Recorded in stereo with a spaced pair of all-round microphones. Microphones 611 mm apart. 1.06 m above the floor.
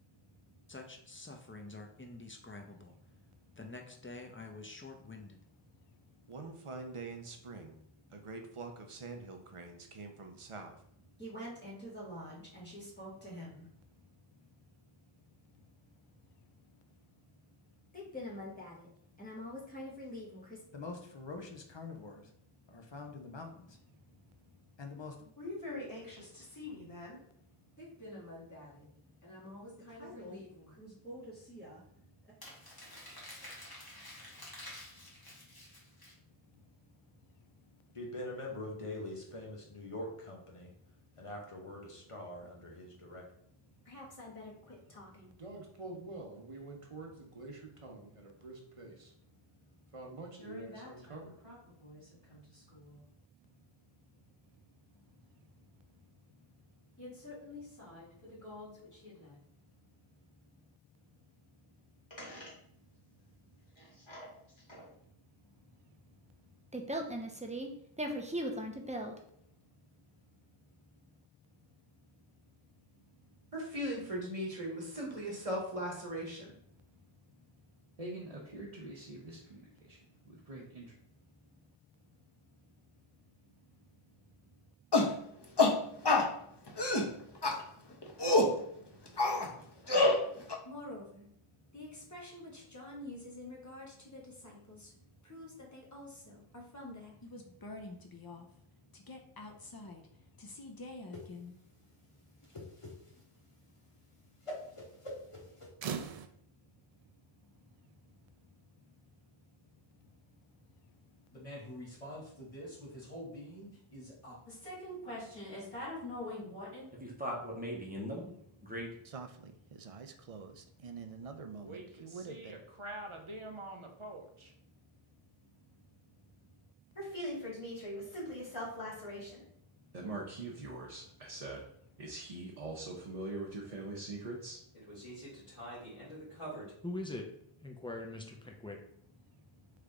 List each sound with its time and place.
0.7 s a man speaking: 20° left (ahead or behind), 0.5 m
6.3 s a man speaking: 55° right (ahead or behind), 0.6 m
11.2 s a woman speaking: 15° left (ahead or behind), 1.6 m
17.9 s a woman speaking: 15° left (ahead or behind), 1.3 m
20.7 s a man speaking: 45° left (ahead or behind), 0.7 m
25.4 s a woman speaking: 35° left (ahead or behind), 1.4 m
27.8 s a woman speaking: 30° left (ahead or behind), 2.0 m
29.8 s a woman speaking: 15° left (ahead or behind), 1.4 m
32.4 s crumpling: 35° left (ahead or behind), 1.3 m
38.0 s a man speaking: 55° left (ahead or behind), 1.1 m
43.9 s a woman speaking: 65° left (ahead or behind), 1.3 m
45.4 s a man speaking: 60° right (ahead or behind), 0.9 m
50.4 s a woman speaking: 45° left (ahead or behind), 2.5 m
57.0 s a woman speaking: 30° left (ahead or behind), 2 m
62.1 s a squeak: 45° left (ahead or behind), 1.8 m
66.7 s a woman speaking: 10° right (ahead or behind), 0.5 m
73.5 s a woman speaking: 65° right (ahead or behind), 1.3 m
78.0 s a man speaking: 80° right, 0.9 m
84.9 s a shout: 40° left (ahead or behind), 0.9 m
90.7 s a woman speaking: 30° left (ahead or behind), 1.2 m
97.2 s a woman speaking: 40° left (ahead or behind), 0.5 m
101.1 s a whoosh: 55° left (ahead or behind), 1.1 m
105.8 s a camera shutter: 75° right (ahead or behind), 0.5 m
111.3 s a man speaking: 70° left (ahead or behind), 2 m
114.5 s a woman speaking: 60° left (ahead or behind), 2.5 m
116.9 s a man speaking: 15° right (ahead or behind), 1.0 m
119.0 s a man speaking: 70° right (ahead or behind), 0.6 m
121.6 s a woman speaking: 55° right (ahead or behind), 0.7 m
127.0 s a woman speaking: 45° left (ahead or behind), 2.5 m
129.9 s a man speaking: 80° right, 0.8 m
134.7 s a man speaking: 60° left (ahead or behind), 2 m
136.8 s a man speaking: 10° left (ahead or behind), 0.5 m